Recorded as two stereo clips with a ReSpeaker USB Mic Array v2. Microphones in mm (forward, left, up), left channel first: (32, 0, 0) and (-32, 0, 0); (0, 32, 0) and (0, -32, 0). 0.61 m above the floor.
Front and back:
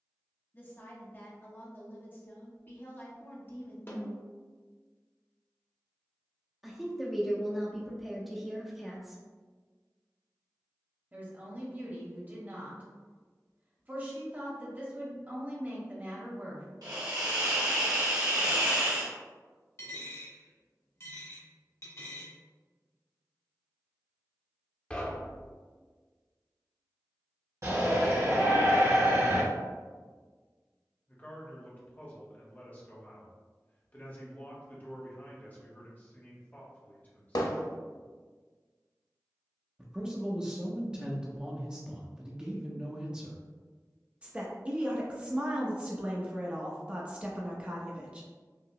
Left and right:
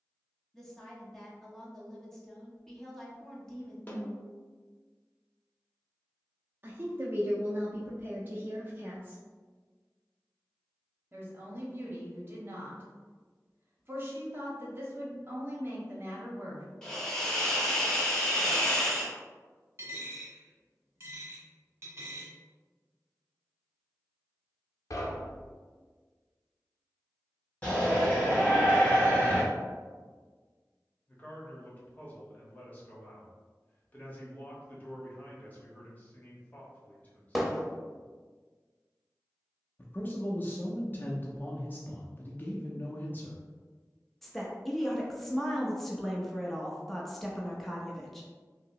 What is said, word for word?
The sign of that along the livid stone beheld I four demons. I think the reader will now be prepared to hear of cats. There was only Beauty who did not, for she thought that this would only make the matter worse. The gardener looked puzzled and let us go out. But as he locked the door behind us, we heard him singing thoughtfully to himself. Percival was so intent upon his thought that he gave him no answer. It's that idiotic smile that's to blame for it all, thought Stepan Arkadyevitch.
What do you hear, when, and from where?
0.5 s a woman speaking: 10° left, 0.9 m
3.9 s a snare drum: 35° left, 0.9 m
6.6 s a woman speaking: 95° right, 0.6 m
11.1 s a woman speaking: 130° right, 1.1 m
16.8 s a hiss: 170° left, 1.1 m
19.8 s a dropped coin: 40° right, 1.4 m
24.9 s knocking: 70° left, 0.6 m
27.6 s a shout: 155° left, 2.0 m
31.1 s a man speaking: 45° left, 1.1 m
37.4 s hammering: 5° right, 0.6 m
39.8 s a man speaking: 115° left, 0.6 m
44.2 s a woman speaking: 175° left, 0.5 m